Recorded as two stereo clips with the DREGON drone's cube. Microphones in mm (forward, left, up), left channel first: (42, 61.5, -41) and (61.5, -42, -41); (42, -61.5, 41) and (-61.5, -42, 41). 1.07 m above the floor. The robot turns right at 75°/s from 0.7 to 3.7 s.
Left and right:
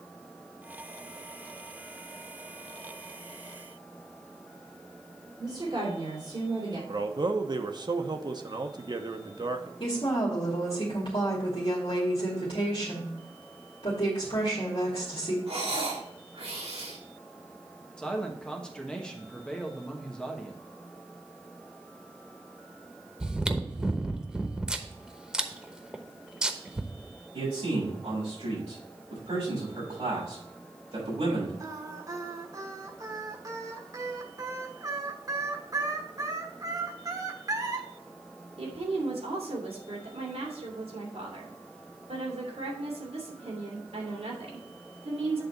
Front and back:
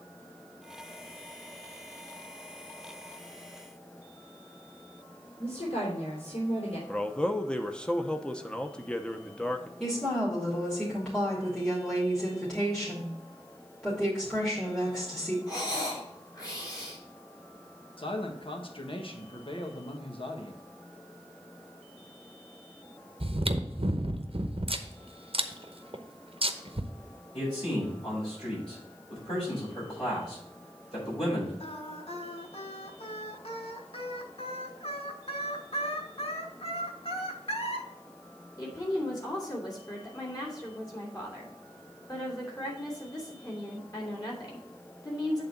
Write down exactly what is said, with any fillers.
Mister Gardner soon wrote again. But although they were so helpless and altogether in the dark, he smiled a little as he complied with the young lady's invitation, but the expression of ecstasy. Silent consternation prevailed among his audience. He had seen on the streets, with persons of her class, that the women The opinion was also whispered that my master was my father, but of the correctness of this opinion I know nothing. The means of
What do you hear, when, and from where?
5.4 s a woman speaking: 30° right, 3.5 m
6.9 s a man speaking: 90° right, 0.8 m
9.8 s a woman speaking: 70° left, 2 m
15.5 s breathing: 65° right, 3 m
18.0 s a man speaking: 20° left, 1.3 m
23.2 s chewing: 160° right, 0.8 m
27.3 s a man speaking: 55° right, 5.5 m
31.6 s singing: 25° right, 1.1 m
38.6 s a woman speaking: 65° right, 3 m